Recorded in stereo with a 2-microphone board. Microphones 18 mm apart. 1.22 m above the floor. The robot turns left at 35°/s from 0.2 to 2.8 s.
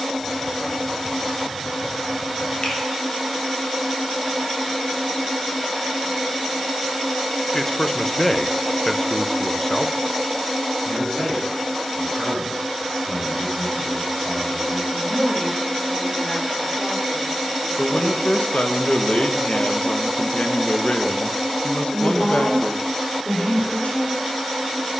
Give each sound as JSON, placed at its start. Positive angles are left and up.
{"t": 2.6, "sound": "a finger snap", "side_deg": 85, "distance_m": 3.0}
{"t": 7.5, "sound": "a man speaking", "side_deg": 15, "distance_m": 0.8}
{"t": 10.8, "sound": "a man speaking", "side_deg": 45, "distance_m": 7.5}
{"t": 14.9, "sound": "a woman speaking", "side_deg": 10, "distance_m": 2.5}
{"t": 17.8, "sound": "a man speaking", "side_deg": 85, "distance_m": 1.1}
{"t": 21.9, "sound": "a woman speaking", "side_deg": 65, "distance_m": 4.0}